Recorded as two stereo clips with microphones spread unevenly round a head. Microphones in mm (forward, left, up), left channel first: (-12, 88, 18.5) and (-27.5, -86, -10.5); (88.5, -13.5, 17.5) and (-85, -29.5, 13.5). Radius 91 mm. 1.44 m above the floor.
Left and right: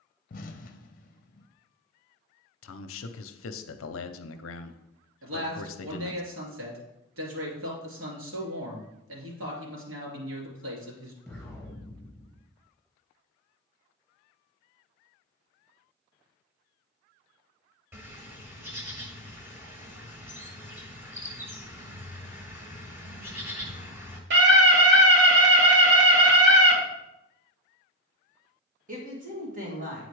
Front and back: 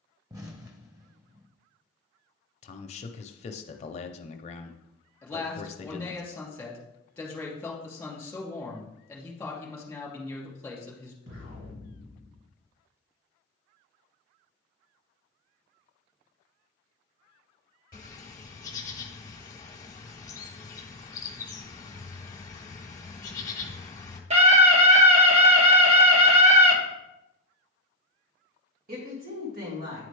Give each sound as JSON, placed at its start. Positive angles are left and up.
{"t": 0.3, "sound": "an explosion", "azimuth_deg": 115, "distance_m": 0.6}
{"t": 2.6, "sound": "a man speaking", "azimuth_deg": 60, "distance_m": 0.6}
{"t": 5.2, "sound": "a man speaking", "azimuth_deg": -75, "distance_m": 2.5}
{"t": 11.3, "sound": "an explosion", "azimuth_deg": 170, "distance_m": 3.0}
{"t": 17.9, "sound": "a bird", "azimuth_deg": -10, "distance_m": 1.2}
{"t": 24.3, "sound": "a scream", "azimuth_deg": -120, "distance_m": 2.0}
{"t": 28.9, "sound": "a woman speaking", "azimuth_deg": -140, "distance_m": 2.0}